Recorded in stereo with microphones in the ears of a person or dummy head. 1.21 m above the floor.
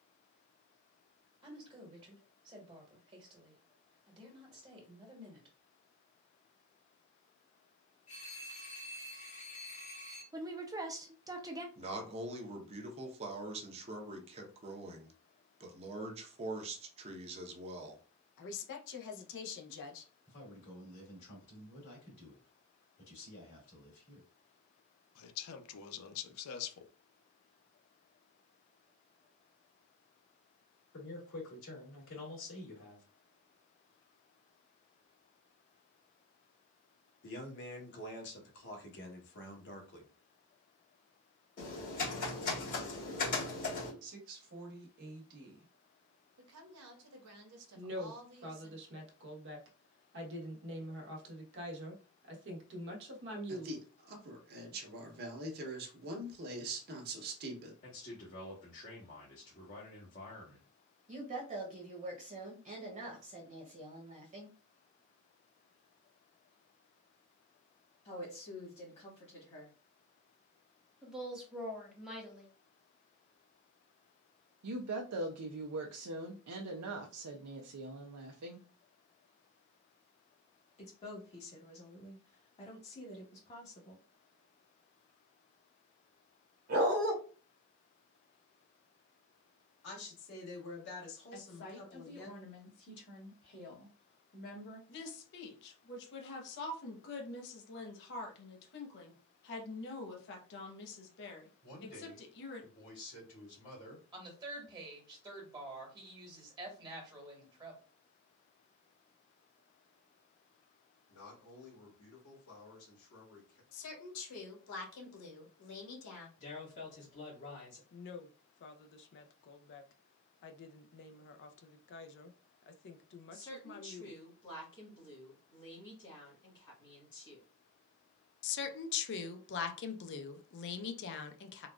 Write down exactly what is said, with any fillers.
"I must go, Richard," said Barbara hastily. "I dare not stay another minute." When we were dressed, Doctor Ga- Not only were beautiful flowers and shrubbery kept growing, but large forest trees as well. I respect your hesitation, Judge. If I were to go and live in Trumpeton Wood, I could do it. But you see, I have to live here. My attempt was unsuccessful. From your quick return, I can almost say you have. The young man glanced at the clock again and frowned darkly. six forty A D. We come now to the grandest of no, all these... No, Father de Smet, called back. I didn't name her after the Kaiser. I think too much of my mule. At the upper edge of our valley, there is one place not so steep. Hence to develop and train mind is to provide an environment. You bet they'll give you work soon, and enough, said Nancy Ellen, laughing. How it soothed and comforted her. The bulls roared mightily. You bet they'll give you work soon, and enough, said Nancy Ellen, laughing. It's both, he said resolutely. I don't see that it was possible. I should say they were about as wholesome a couple again. At sight of the ornaments, he turned pale. Remember, this speech, which would have softened good Missus Lynde's heart in a twinkling, had no effect on Missus Barry. One except day, it irritated. The boy said to his mother, "On the third page, third bar, he uses F natural in the treble." Not only were beautiful flowers and shrubbery kept... Certain true, black and blue, lay me down. Darrow felt his blood rise. No, Father de Smet called back. I didn't name her after the Kaiser. I think too much Certain of my true, mule. Black and blue, lay me down and cut me in two. Certain true, black and blue, lay me down and cut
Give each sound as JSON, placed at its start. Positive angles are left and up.
{"t": 1.4, "sound": "a woman speaking", "side_deg": -25, "distance_m": 1.4}
{"t": 8.1, "sound": "a phone ringing", "side_deg": 30, "distance_m": 1.1}
{"t": 10.3, "sound": "a woman speaking", "side_deg": -15, "distance_m": 0.5}
{"t": 11.8, "sound": "a man speaking", "side_deg": -30, "distance_m": 0.8}
{"t": 18.4, "sound": "a woman speaking", "side_deg": 60, "distance_m": 0.7}
{"t": 20.3, "sound": "a man speaking", "side_deg": 45, "distance_m": 2.0}
{"t": 25.1, "sound": "a man speaking", "side_deg": 75, "distance_m": 0.6}
{"t": 30.9, "sound": "a man speaking", "side_deg": 60, "distance_m": 1.9}
{"t": 37.2, "sound": "a man speaking", "side_deg": 50, "distance_m": 1.0}
{"t": 41.6, "sound": "typing on a keyboard", "side_deg": 35, "distance_m": 1.6}
{"t": 44.0, "sound": "a woman speaking", "side_deg": -50, "distance_m": 1.3}
{"t": 46.4, "sound": "a woman speaking", "side_deg": -75, "distance_m": 1.0}
{"t": 47.8, "sound": "a woman speaking", "side_deg": -60, "distance_m": 1.1}
{"t": 53.5, "sound": "a man speaking", "side_deg": -50, "distance_m": 1.1}
{"t": 57.8, "sound": "a man speaking", "side_deg": 40, "distance_m": 1.1}
{"t": 61.1, "sound": "a woman speaking", "side_deg": -35, "distance_m": 0.9}
{"t": 68.0, "sound": "a woman speaking", "side_deg": 30, "distance_m": 1.7}
{"t": 71.0, "sound": "a woman speaking", "side_deg": -5, "distance_m": 1.2}
{"t": 74.6, "sound": "a woman speaking", "side_deg": -75, "distance_m": 0.5}
{"t": 80.8, "sound": "a woman speaking", "side_deg": 30, "distance_m": 1.0}
{"t": 86.7, "sound": "a dog barking", "side_deg": -45, "distance_m": 1.0}
{"t": 89.8, "sound": "a woman speaking", "side_deg": 55, "distance_m": 1.7}
{"t": 91.3, "sound": "a woman speaking", "side_deg": 45, "distance_m": 1.5}
{"t": 94.9, "sound": "a woman speaking", "side_deg": 60, "distance_m": 1.0}
{"t": 101.6, "sound": "a man speaking", "side_deg": 35, "distance_m": 2.0}
{"t": 104.1, "sound": "a woman speaking", "side_deg": -25, "distance_m": 1.4}
{"t": 111.1, "sound": "a man speaking", "side_deg": 75, "distance_m": 1.7}
{"t": 113.7, "sound": "a woman speaking", "side_deg": 80, "distance_m": 1.6}
{"t": 116.4, "sound": "a man speaking", "side_deg": 35, "distance_m": 1.9}
{"t": 117.9, "sound": "a woman speaking", "side_deg": 55, "distance_m": 0.5}
{"t": 123.3, "sound": "a woman speaking", "side_deg": 20, "distance_m": 1.6}
{"t": 128.4, "sound": "a woman speaking", "side_deg": 50, "distance_m": 0.6}